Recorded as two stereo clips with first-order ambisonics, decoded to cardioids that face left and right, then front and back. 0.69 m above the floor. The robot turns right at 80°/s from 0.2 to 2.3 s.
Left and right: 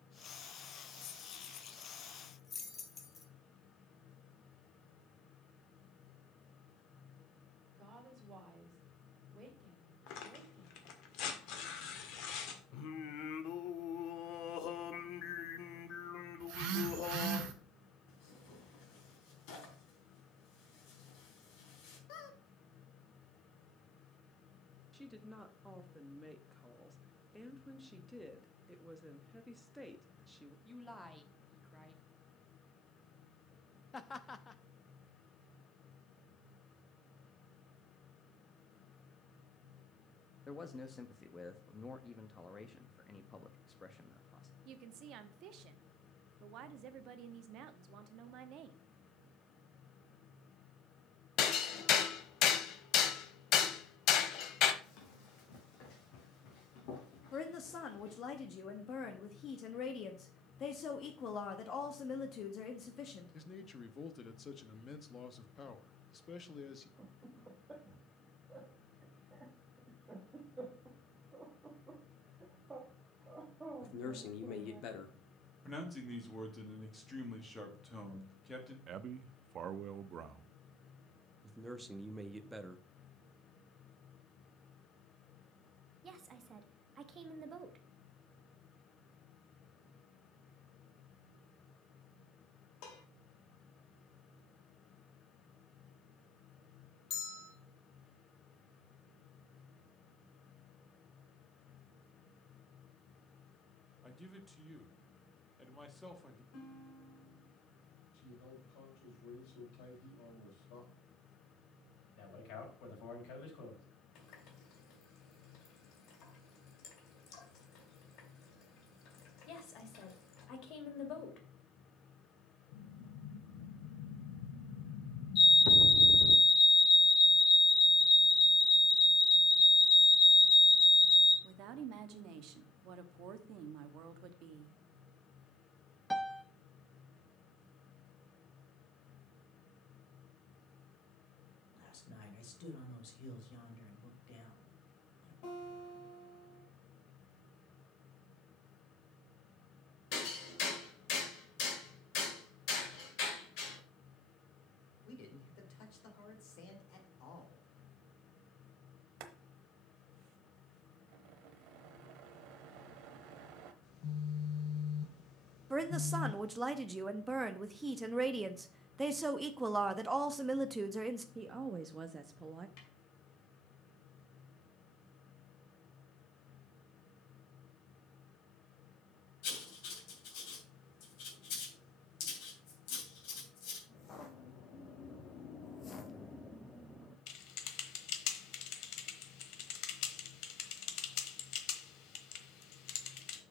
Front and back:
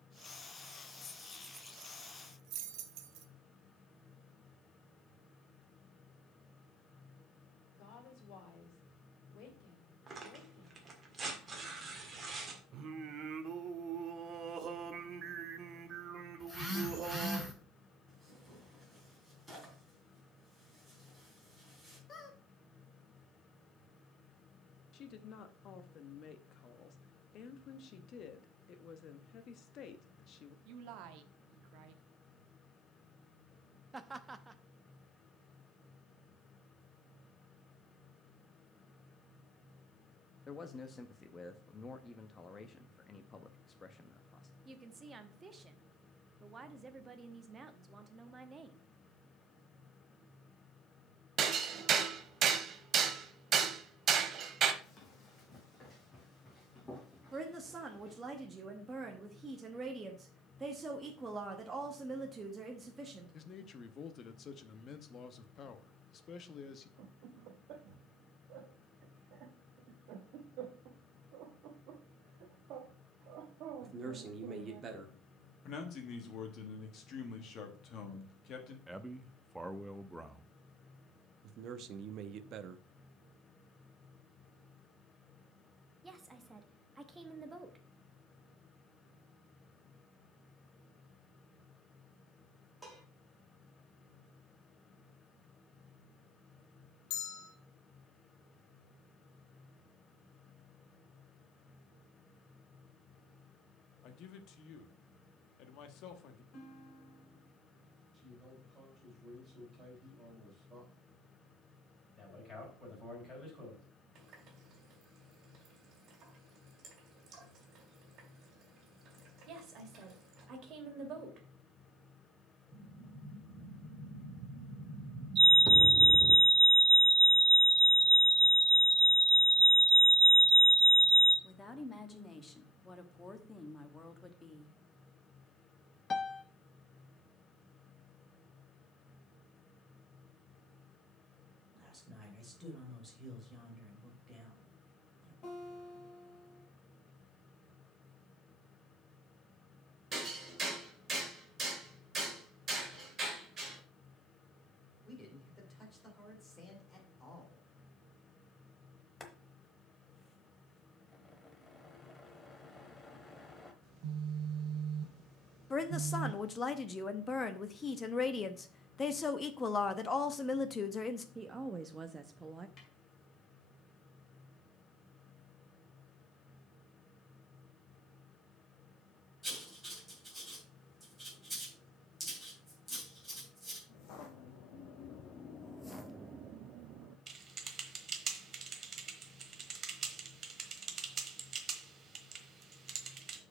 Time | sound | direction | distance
1.0 | keys jangling | 55° left | 1.0 m
7.7 | a woman speaking | 25° right | 2.5 m
10.1 | tearing paper | 110° left | 1.7 m
12.7 | singing | 125° left | 0.8 m
16.4 | a phone buzzing | 85° right | 1.3 m
18.1 | tearing paper | 90° left | 3.5 m
22.1 | a squeak | 65° left | 1.1 m
24.9 | a woman speaking | straight ahead | 0.7 m
30.6 | a woman speaking | 175° left | 1.0 m
33.9 | laughter | 125° left | 0.5 m
40.5 | a man speaking | 40° left | 0.6 m
44.6 | a woman speaking | 115° right | 0.9 m
51.4 | hammering | 125° left | 0.9 m
54.8 | running footsteps | 60° left | 2.5 m
57.3 | a woman speaking | 115° left | 0.9 m
63.3 | a man speaking | 40° left | 0.7 m
67.0 | laughter | 165° right | 0.8 m
73.8 | a man speaking | 115° left | 1.4 m
75.7 | a man speaking | 15° left | 1.4 m
78.9 | a man speaking | 95° right | 0.5 m
81.4 | a man speaking | 170° right | 0.6 m
86.0 | a woman speaking | 115° right | 1.0 m
92.8 | dishes clattering | 95° left | 2 m
97.1 | a bell | 35° left | 3 m
104.0 | a man speaking | 5° left | 1.1 m
106.5 | a guitar | 45° left | 2.5 m
108.1 | a man speaking | 105° left | 4 m
112.2 | a man speaking | 70° left | 4.5 m
114.2 | a running tap | 125° left | 2.5 m
119.5 | a woman speaking | 130° left | 2 m
122.7 | an explosion | 110° left | 0.9 m
125.3 | a fire alarm | 130° left | 2.5 m
131.4 | a woman speaking | 75° right | 1.0 m
136.1 | a piano | 5° left | 0.6 m
141.7 | a man speaking | 90° left | 2.5 m
145.4 | a guitar | 65° left | 3.5 m
150.1 | hammering | 110° left | 4 m
155.1 | a man speaking | 80° left | 2.5 m
159.2 | boiling | 75° right | 1.0 m
163.8 | a phone buzzing | 135° left | 1.3 m
165.7 | a woman speaking | 30° right | 0.7 m
171.3 | a woman speaking | 130° right | 0.5 m
172.8 | a snare drum | 65° left | 2 m
179.4 | writing | 90° left | 3 m
183.9 | footsteps | 35° left | 2 m
187.3 | typing on a keyboard | 115° left | 1.1 m